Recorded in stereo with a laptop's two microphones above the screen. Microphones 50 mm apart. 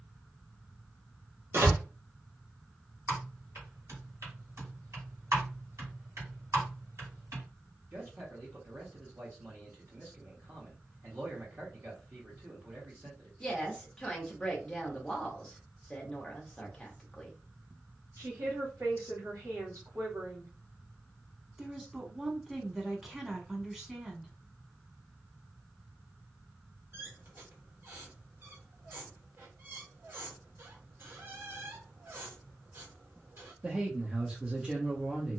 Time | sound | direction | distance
1.5 | a door slam | 50° right (ahead or behind) | 0.9 m
3.1 | typing on a keyboard | 70° right (ahead or behind) | 2 m
7.9 | a man speaking | 50° right (ahead or behind) | 1.5 m
13.4 | a woman speaking | 15° left (ahead or behind) | 0.9 m
18.2 | a woman speaking | 70° right (ahead or behind) | 1.4 m
21.6 | a woman speaking | 10° right (ahead or behind) | 1.5 m
26.9 | a squeak | 50° right (ahead or behind) | 1.2 m
33.6 | a man speaking | 20° right (ahead or behind) | 0.8 m